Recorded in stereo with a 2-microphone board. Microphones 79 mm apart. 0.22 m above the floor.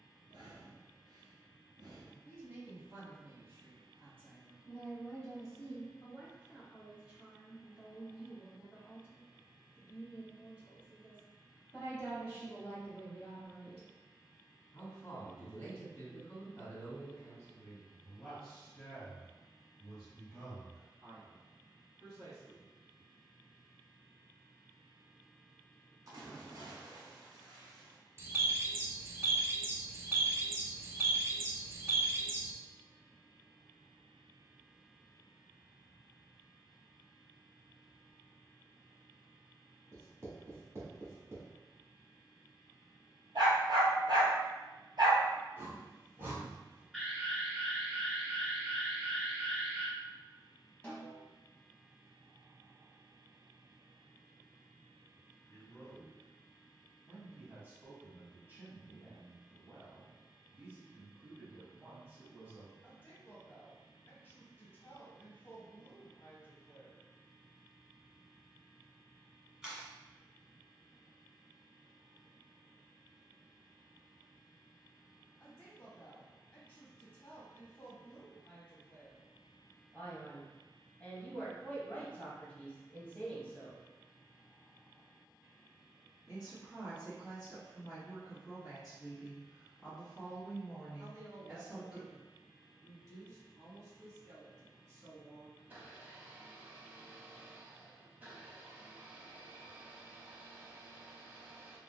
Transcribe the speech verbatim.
He's making fun of me, she pouts angrily. Let one don't see. A wife cannot always charm, though you will never alter. The beauty of mortals is as... But I doubt if she will like the way we operate. How far did later biblical Babylonian accounts agree? The last stab was begun. I nod. Precisely. When he had spoken of the chimney and the well, Gizi concluded at once it was a... A dingle bell! And truth to tell, in full bloom, I declare. A dingle bell! And truth to tell, in full bloom, I declare. Ion, and you are quite right, Socrates, in saying so. In surprise, I glanced up from my work of romance reading on the following morning. Tell me all about some that burden. Reduced almost to a skeleton. So long.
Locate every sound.
0.3 s breathing: 70° right (ahead or behind), 0.9 m
2.2 s a woman speaking: 25° right (ahead or behind), 1.4 m
4.7 s a woman speaking: 5° left (ahead or behind), 1.5 m
6.0 s a woman speaking: 20° right (ahead or behind), 1.2 m
11.7 s a woman speaking: 10° left (ahead or behind), 1.3 m
14.7 s a man speaking: 20° left (ahead or behind), 2.0 m
18.0 s a man speaking: 10° left (ahead or behind), 1.8 m
21.0 s a man speaking: 35° right (ahead or behind), 2.0 m
26.1 s a splash: 50° right (ahead or behind), 0.9 m
28.2 s a bird: 35° right (ahead or behind), 0.5 m
39.9 s writing: 40° right (ahead or behind), 1.2 m
43.4 s a dog barking: 65° right (ahead or behind), 1.1 m
45.6 s a whoosh: 30° right (ahead or behind), 1.4 m
46.9 s an alarm: 5° right (ahead or behind), 1.9 m
50.8 s a snare drum: 15° left (ahead or behind), 1.1 m
55.5 s a man speaking: 15° right (ahead or behind), 1.8 m
57.0 s a man speaking: 25° right (ahead or behind), 1.2 m
62.8 s a woman speaking: 25° left (ahead or behind), 1.0 m
69.6 s a camera shutter: 10° right (ahead or behind), 1.3 m
75.4 s a woman speaking: 20° left (ahead or behind), 1.2 m
79.9 s a man speaking: 20° left (ahead or behind), 1.0 m
86.3 s a woman speaking: 10° right (ahead or behind), 1.3 m
91.0 s a woman speaking: 40° right (ahead or behind), 1.6 m
95.6 s a blender: 20° right (ahead or behind), 0.7 m